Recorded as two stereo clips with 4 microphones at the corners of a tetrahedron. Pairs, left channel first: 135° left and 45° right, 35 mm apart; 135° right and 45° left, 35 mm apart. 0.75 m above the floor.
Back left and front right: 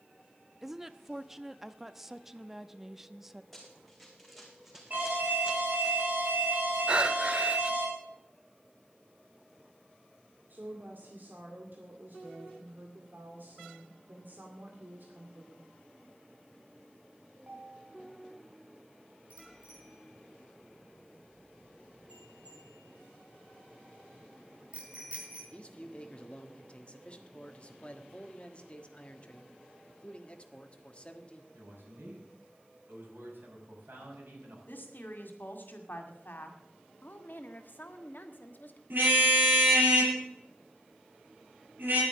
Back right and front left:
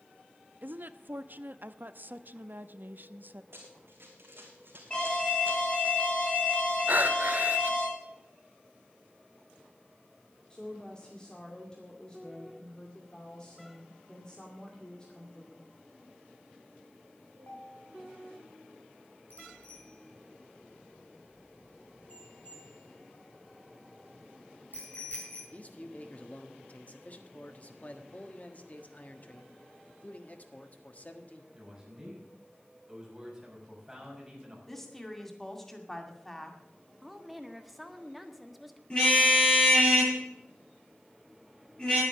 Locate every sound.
0.6 s a woman speaking: 35° left, 0.6 m
3.5 s running footsteps: 45° left, 3.5 m; by 5.9 s 20° left, 2.0 m
4.9 s an alarm: 75° right, 4 m
6.9 s breathing: 15° left, 0.8 m
10.5 s a woman speaking: 65° right, 2 m
17.3 s a ringtone: 100° right, 5.5 m
19.3 s a bicycle bell: 95° right, 10 m
25.5 s a man speaking: 175° right, 1.4 m
31.6 s a man speaking: 30° right, 5.5 m
34.7 s a woman speaking: 145° left, 2 m
37.0 s a woman speaking: 135° left, 1.4 m
38.9 s a car horn: 70° right, 7 m